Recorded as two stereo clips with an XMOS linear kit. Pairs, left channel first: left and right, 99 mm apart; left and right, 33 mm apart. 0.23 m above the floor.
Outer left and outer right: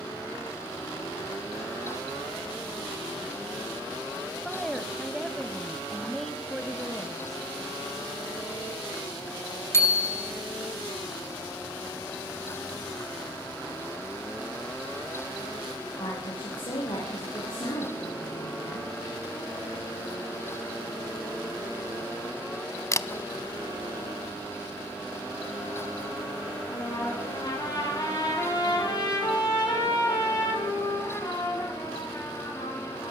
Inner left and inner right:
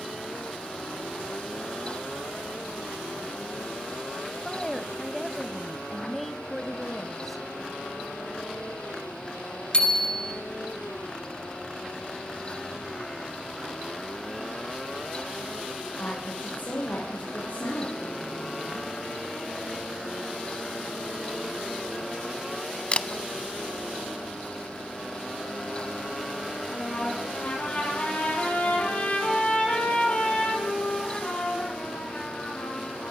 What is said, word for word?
Fire at everyone and made for the doors. I should say that is good sound.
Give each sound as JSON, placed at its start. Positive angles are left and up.
{"t": 4.5, "sound": "a woman speaking", "side_deg": 0, "distance_m": 1.3}
{"t": 9.7, "sound": "a bicycle bell", "side_deg": 25, "distance_m": 2.5}
{"t": 16.0, "sound": "a woman speaking", "side_deg": 55, "distance_m": 8.5}
{"t": 22.9, "sound": "a camera shutter", "side_deg": 30, "distance_m": 0.8}
{"t": 26.6, "sound": "a trumpet", "side_deg": 45, "distance_m": 9.0}